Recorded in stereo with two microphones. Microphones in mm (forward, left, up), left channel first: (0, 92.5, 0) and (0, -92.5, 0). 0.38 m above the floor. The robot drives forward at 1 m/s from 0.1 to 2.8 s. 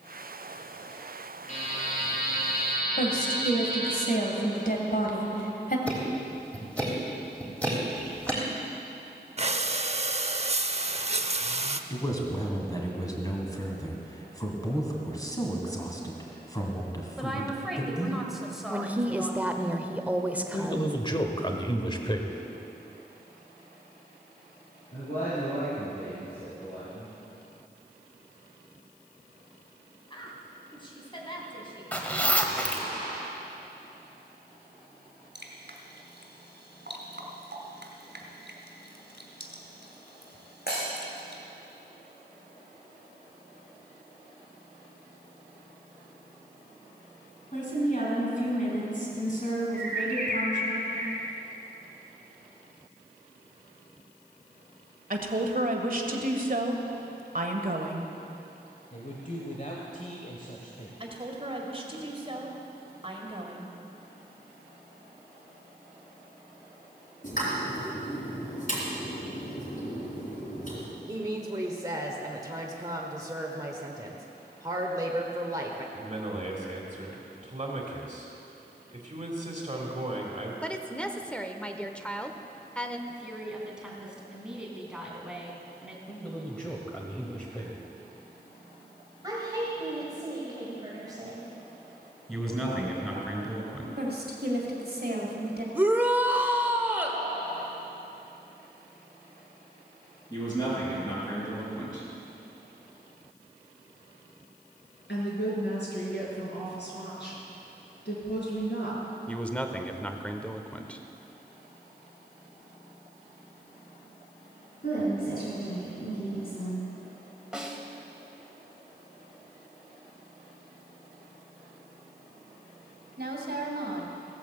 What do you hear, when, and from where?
1.5 s a buzzer: 45° left (ahead or behind), 3.5 m; by 4.0 s 65° left (ahead or behind), 3 m
3.0 s a woman speaking: 55° left (ahead or behind), 2 m
5.9 s ticking: 5° left (ahead or behind), 3.5 m
9.4 s breathing: 35° right (ahead or behind), 0.6 m
11.9 s a man speaking: 20° left (ahead or behind), 2.5 m
17.2 s a woman speaking: centre (ahead or behind), 2.0 m
18.7 s a woman speaking: 10° right (ahead or behind), 1.0 m
20.5 s a man speaking: 25° left (ahead or behind), 1.2 m
24.9 s a man speaking: 40° left (ahead or behind), 5.5 m
30.1 s a woman speaking: 30° left (ahead or behind), 3 m
31.9 s a zipper: 10° left (ahead or behind), 1.3 m
35.4 s dripping: 75° right (ahead or behind), 1.8 m
40.7 s breaking glass: 65° left (ahead or behind), 5.5 m
47.5 s a woman speaking: 50° left (ahead or behind), 4.5 m
49.7 s a bird: 75° left (ahead or behind), 1.0 m
55.1 s a woman speaking: 50° right (ahead or behind), 1.5 m
58.9 s a man speaking: 45° left (ahead or behind), 1.4 m
61.0 s a woman speaking: 30° right (ahead or behind), 1.9 m
67.2 s a pop: 50° left (ahead or behind), 4 m
71.1 s a woman speaking: 20° right (ahead or behind), 1.2 m
76.0 s a man speaking: 30° right (ahead or behind), 2 m
80.6 s a woman speaking: 5° left (ahead or behind), 0.8 m
83.1 s a woman speaking: 5° right (ahead or behind), 3 m
86.1 s a man speaking: 5° left (ahead or behind), 1.4 m
89.2 s a woman speaking: 20° right (ahead or behind), 2.5 m
92.3 s a man speaking: centre (ahead or behind), 4 m
94.0 s a woman speaking: 55° right (ahead or behind), 2 m
95.8 s a shout: 10° right (ahead or behind), 1.3 m
100.3 s a man speaking: 25° left (ahead or behind), 6 m
105.1 s a woman speaking: 75° left (ahead or behind), 5 m
109.3 s a man speaking: 5° left (ahead or behind), 0.9 m
114.8 s a woman speaking: 55° left (ahead or behind), 6 m
117.5 s a snare drum: 5° right (ahead or behind), 1.5 m
123.2 s a woman speaking: 65° right (ahead or behind), 2 m